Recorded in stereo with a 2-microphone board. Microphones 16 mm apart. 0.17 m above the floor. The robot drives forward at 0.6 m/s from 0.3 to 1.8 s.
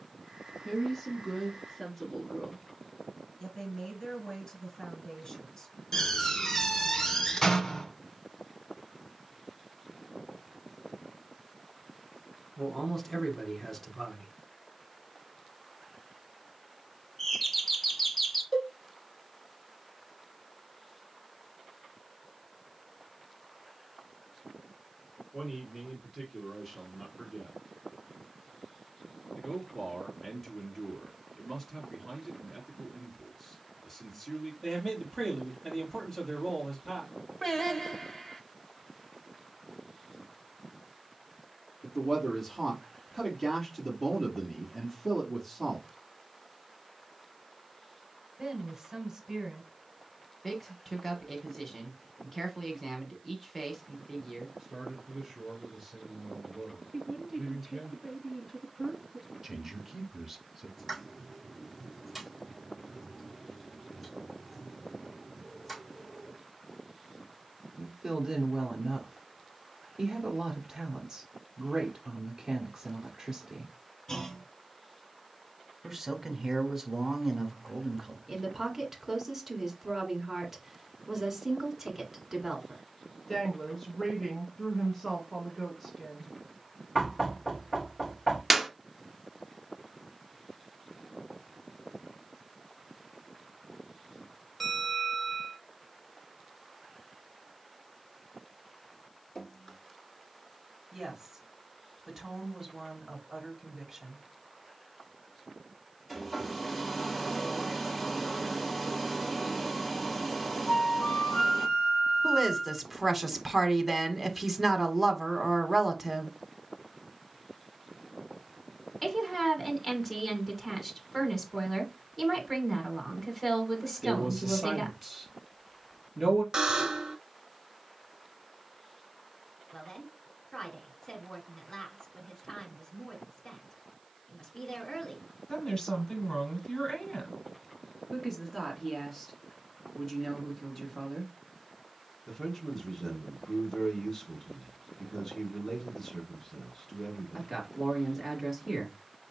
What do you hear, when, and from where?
0.7 s a woman speaking: 10° left (ahead or behind), 2 m; by 2.6 s 5° left (ahead or behind), 3 m
3.4 s a woman speaking: 40° left (ahead or behind), 2.0 m
5.9 s a door slam: 35° left (ahead or behind), 1.1 m
12.6 s a man speaking: 20° left (ahead or behind), 1.2 m
17.2 s a doorbell: 15° left (ahead or behind), 1.5 m
18.5 s a cowbell: 20° left (ahead or behind), 4 m
25.3 s a man speaking: centre (ahead or behind), 2 m
29.4 s a man speaking: 15° left (ahead or behind), 2.5 m
34.6 s a man speaking: 20° left (ahead or behind), 4 m
37.4 s singing: 20° left (ahead or behind), 1.1 m
41.8 s a man speaking: 10° left (ahead or behind), 3 m
48.4 s a woman speaking: 35° right (ahead or behind), 1.6 m
50.4 s a man speaking: 20° left (ahead or behind), 1.2 m
54.6 s a man speaking: 15° right (ahead or behind), 2 m
56.9 s a woman speaking: 10° right (ahead or behind), 3.5 m
59.4 s a man speaking: 20° right (ahead or behind), 1.3 m
60.8 s a pop: centre (ahead or behind), 4 m
67.8 s a woman speaking: 20° right (ahead or behind), 1.5 m
74.1 s a clunk: 35° left (ahead or behind), 1.3 m
75.8 s a man speaking: 20° right (ahead or behind), 1.1 m
78.3 s a woman speaking: 15° right (ahead or behind), 1.9 m
83.3 s a woman speaking: 20° left (ahead or behind), 1.5 m
87.0 s knocking: 15° left (ahead or behind), 3.5 m
88.5 s a clap: 10° right (ahead or behind), 1.1 m
94.6 s a bell: 20° left (ahead or behind), 3 m
99.3 s dripping: 35° left (ahead or behind), 1.6 m
100.9 s a woman speaking: 15° right (ahead or behind), 2.5 m
106.1 s a hair dryer: 10° left (ahead or behind), 3.5 m
110.7 s a flute: 70° left (ahead or behind), 1.4 m
112.2 s a woman speaking: centre (ahead or behind), 1.0 m
119.0 s a woman speaking: 5° left (ahead or behind), 1.6 m
124.0 s a man speaking: 5° right (ahead or behind), 3.5 m
126.5 s a buzzer: 50° right (ahead or behind), 1.2 m
129.7 s a woman speaking: 40° left (ahead or behind), 1.9 m
135.5 s a woman speaking: 45° left (ahead or behind), 1.9 m
138.1 s a woman speaking: centre (ahead or behind), 1.7 m
142.3 s a man speaking: 20° left (ahead or behind), 1.3 m
147.3 s a man speaking: centre (ahead or behind), 3 m